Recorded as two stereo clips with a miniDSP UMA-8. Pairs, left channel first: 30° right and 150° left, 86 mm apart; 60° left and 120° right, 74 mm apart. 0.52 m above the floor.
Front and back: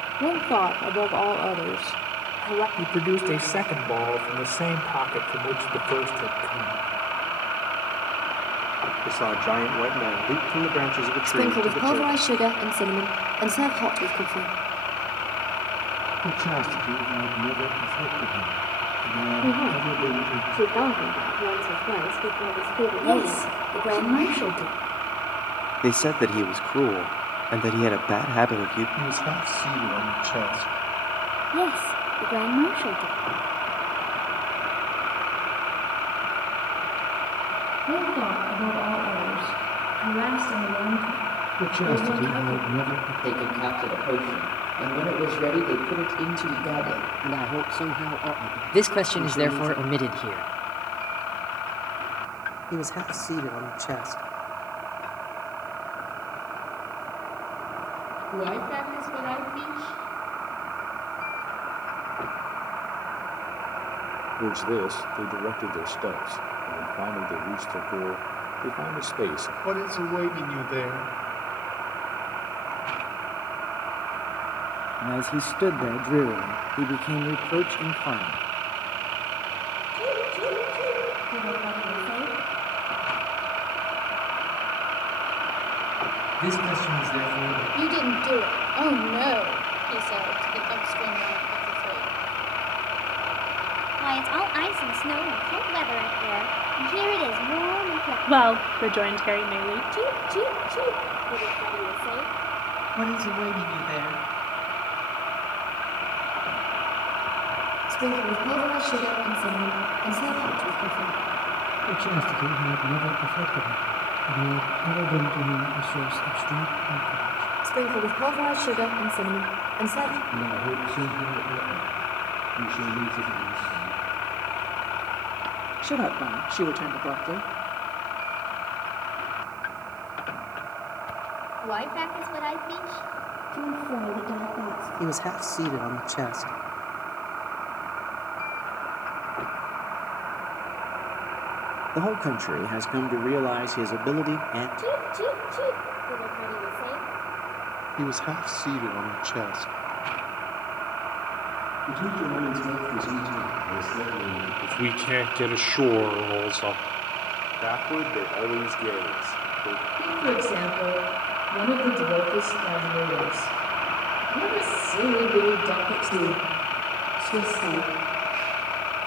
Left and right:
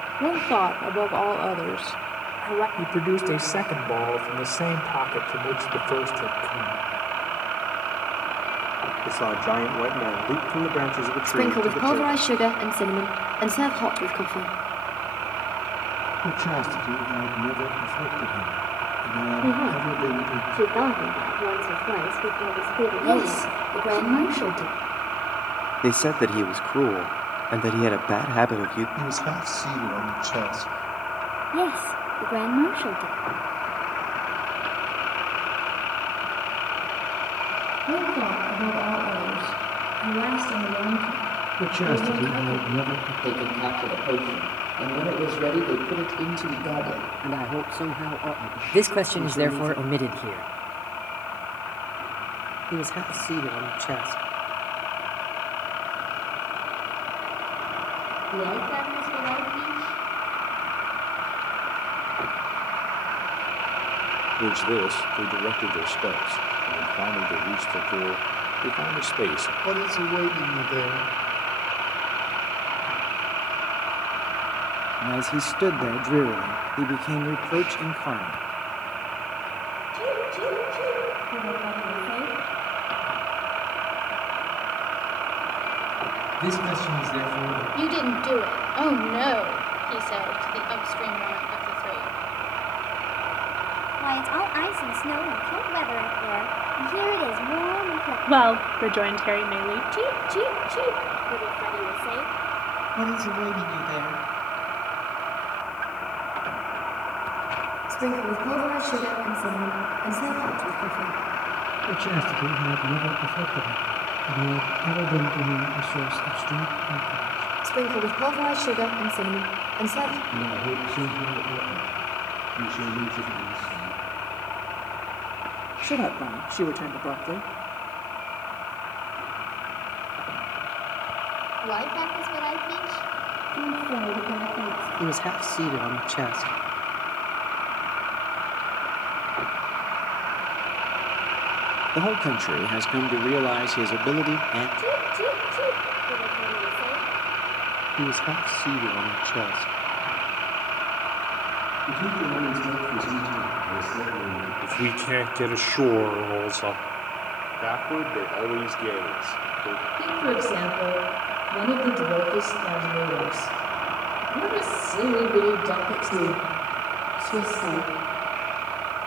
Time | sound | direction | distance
0.2 | a woman speaking | 15° right | 1.2 m
2.8 | a man speaking | 30° left | 1.7 m
9.1 | a man speaking | 45° left | 1.3 m
11.3 | a woman speaking | 130° left | 1.0 m
16.2 | a man speaking | 15° left | 3 m
19.4 | a woman speaking | 75° right | 1.6 m
23.0 | a woman speaking | 90° right | 2.5 m
25.8 | a man speaking | 20° left | 0.6 m
29.0 | a man speaking | 140° right | 1.9 m
31.5 | a woman speaking | 160° right | 0.7 m
37.9 | a woman speaking | 135° right | 6.5 m
41.6 | a man speaking | 40° right | 5 m
43.2 | a man speaking | 110° right | 9 m
47.2 | a man speaking | 95° right | 0.8 m
48.7 | a man speaking | 100° right | 0.8 m
52.7 | a man speaking | 5° left | 1.2 m
58.3 | a woman speaking | 120° right | 9.5 m
64.4 | a man speaking | 150° left | 0.9 m
69.6 | a man speaking | 40° left | 2 m
75.0 | a man speaking | 45° right | 0.6 m
79.9 | a woman speaking | 145° right | 4 m
86.4 | a man speaking | 150° right | 9 m
87.8 | a woman speaking | 135° left | 1.4 m
94.0 | a woman speaking | 45° left | 1.2 m
98.3 | a woman speaking | 160° right | 0.8 m
99.9 | a woman speaking | 30° right | 1.8 m
103.0 | a man speaking | 135° right | 3.5 m
107.9 | a woman speaking | 70° right | 8.5 m
111.9 | a man speaking | 40° right | 7 m
117.6 | a woman speaking | 155° right | 1.7 m
120.3 | a man speaking | 40° right | 7.5 m
125.8 | a woman speaking | 85° left | 1.1 m
131.6 | a woman speaking | 40° left | 3 m
133.5 | a woman speaking | 55° right | 7 m
135.0 | a man speaking | 5° right | 0.9 m
141.9 | a man speaking | 155° left | 0.8 m
144.8 | a woman speaking | 75° right | 2.5 m
148.0 | a man speaking | 90° left | 0.7 m
151.9 | a man speaking | 135° right | 7.5 m
154.6 | a man speaking | 150° right | 0.9 m
157.6 | a man speaking | 50° right | 1.5 m
160.0 | a woman speaking | 90° right | 9.5 m
165.9 | a woman speaking | 55° right | 9 m